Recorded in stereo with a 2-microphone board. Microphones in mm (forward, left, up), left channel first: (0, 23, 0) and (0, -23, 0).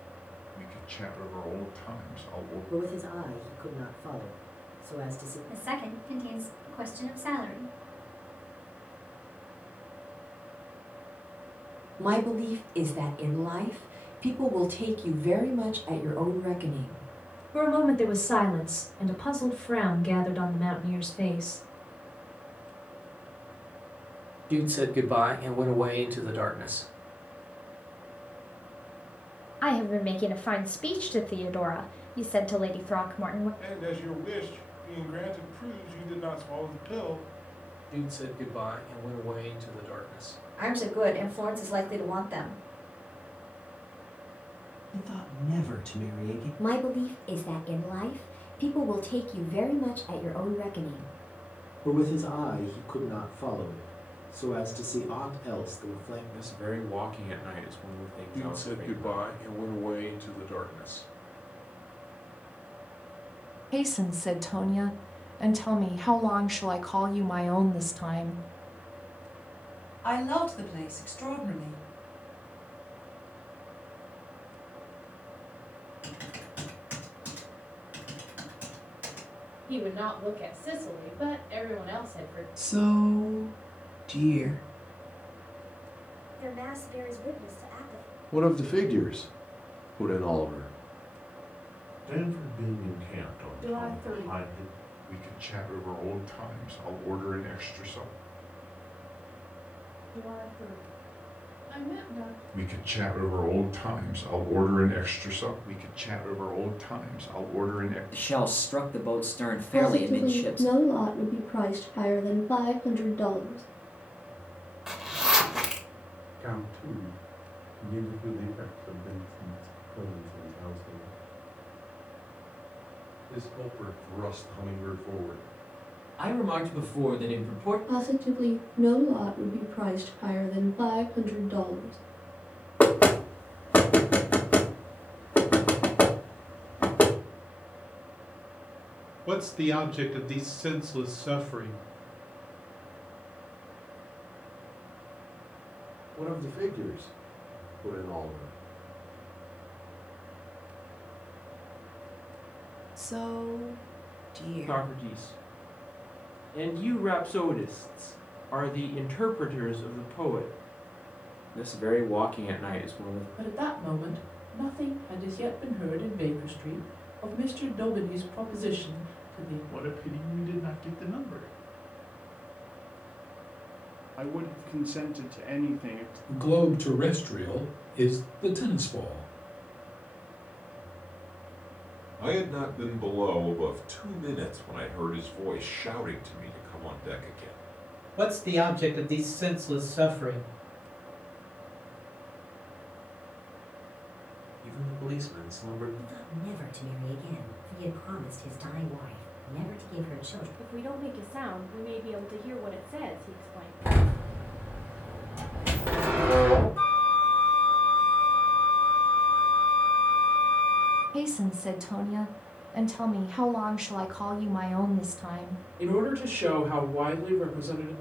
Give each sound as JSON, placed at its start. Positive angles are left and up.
{"t": 0.6, "sound": "a man speaking", "side_deg": 30, "distance_m": 1.2}
{"t": 2.7, "sound": "a man speaking", "side_deg": -55, "distance_m": 1.6}
{"t": 5.5, "sound": "a woman speaking", "side_deg": -40, "distance_m": 2.5}
{"t": 12.0, "sound": "a woman speaking", "side_deg": -45, "distance_m": 1.2}
{"t": 17.5, "sound": "a woman speaking", "side_deg": 15, "distance_m": 1.4}
{"t": 24.5, "sound": "a man speaking", "side_deg": -40, "distance_m": 0.8}
{"t": 29.6, "sound": "a woman speaking", "side_deg": 25, "distance_m": 0.6}
{"t": 33.6, "sound": "a man speaking", "side_deg": 15, "distance_m": 0.8}
{"t": 37.9, "sound": "a man speaking", "side_deg": 15, "distance_m": 0.8}
{"t": 40.6, "sound": "a woman speaking", "side_deg": -40, "distance_m": 2.5}
{"t": 44.9, "sound": "a woman speaking", "side_deg": 20, "distance_m": 1.4}
{"t": 46.6, "sound": "a woman speaking", "side_deg": 40, "distance_m": 0.7}
{"t": 51.9, "sound": "a man speaking", "side_deg": 50, "distance_m": 0.8}
{"t": 56.3, "sound": "a man speaking", "side_deg": -10, "distance_m": 1.0}
{"t": 58.3, "sound": "a man speaking", "side_deg": 45, "distance_m": 0.7}
{"t": 63.7, "sound": "a woman speaking", "side_deg": 0, "distance_m": 0.5}
{"t": 70.0, "sound": "a woman speaking", "side_deg": 45, "distance_m": 1.5}
{"t": 76.0, "sound": "typing on a keyboard", "side_deg": -40, "distance_m": 2.5}
{"t": 79.7, "sound": "a woman speaking", "side_deg": -60, "distance_m": 2.5}
{"t": 82.6, "sound": "a woman speaking", "side_deg": -5, "distance_m": 1.1}
{"t": 86.4, "sound": "a woman speaking", "side_deg": -70, "distance_m": 1.8}
{"t": 88.3, "sound": "a man speaking", "side_deg": 15, "distance_m": 0.6}
{"t": 92.1, "sound": "a man speaking", "side_deg": -35, "distance_m": 2.0}
{"t": 93.6, "sound": "a woman speaking", "side_deg": -50, "distance_m": 1.5}
{"t": 95.1, "sound": "a man speaking", "side_deg": -30, "distance_m": 1.5}
{"t": 100.1, "sound": "a woman speaking", "side_deg": -55, "distance_m": 1.6}
{"t": 102.5, "sound": "a man speaking", "side_deg": -70, "distance_m": 2.5}
{"t": 105.7, "sound": "a man speaking", "side_deg": -20, "distance_m": 0.7}
{"t": 108.1, "sound": "a man speaking", "side_deg": 40, "distance_m": 0.8}
{"t": 109.7, "sound": "a woman speaking", "side_deg": 50, "distance_m": 0.7}
{"t": 114.9, "sound": "a zipper", "side_deg": -10, "distance_m": 0.7}
{"t": 116.4, "sound": "a man speaking", "side_deg": -45, "distance_m": 2.5}
{"t": 123.3, "sound": "a man speaking", "side_deg": -30, "distance_m": 1.7}
{"t": 126.2, "sound": "a man speaking", "side_deg": -20, "distance_m": 1.8}
{"t": 127.9, "sound": "a woman speaking", "side_deg": -50, "distance_m": 1.9}
{"t": 132.8, "sound": "knocking", "side_deg": 35, "distance_m": 0.6}
{"t": 139.3, "sound": "a man speaking", "side_deg": -20, "distance_m": 0.7}
{"t": 146.2, "sound": "a man speaking", "side_deg": -55, "distance_m": 1.3}
{"t": 153.0, "sound": "a woman speaking", "side_deg": -5, "distance_m": 0.6}
{"t": 154.7, "sound": "a man speaking", "side_deg": 30, "distance_m": 0.9}
{"t": 161.6, "sound": "a man speaking", "side_deg": 35, "distance_m": 0.9}
{"t": 163.4, "sound": "a woman speaking", "side_deg": -60, "distance_m": 2.5}
{"t": 169.7, "sound": "a man speaking", "side_deg": 15, "distance_m": 1.4}
{"t": 174.2, "sound": "a man speaking", "side_deg": -35, "distance_m": 0.6}
{"t": 176.3, "sound": "a man speaking", "side_deg": 50, "distance_m": 1.0}
{"t": 182.2, "sound": "a man speaking", "side_deg": -60, "distance_m": 2.0}
{"t": 188.2, "sound": "a man speaking", "side_deg": -70, "distance_m": 1.2}
{"t": 194.6, "sound": "a man speaking", "side_deg": -75, "distance_m": 2.5}
{"t": 196.0, "sound": "a woman speaking", "side_deg": -40, "distance_m": 2.5}
{"t": 200.6, "sound": "a woman speaking", "side_deg": -25, "distance_m": 0.6}
{"t": 203.8, "sound": "a door slam", "side_deg": -55, "distance_m": 1.8}
{"t": 206.8, "sound": "a flute", "side_deg": 50, "distance_m": 0.8}
{"t": 211.1, "sound": "a woman speaking", "side_deg": -15, "distance_m": 0.6}
{"t": 215.8, "sound": "a woman speaking", "side_deg": -55, "distance_m": 1.7}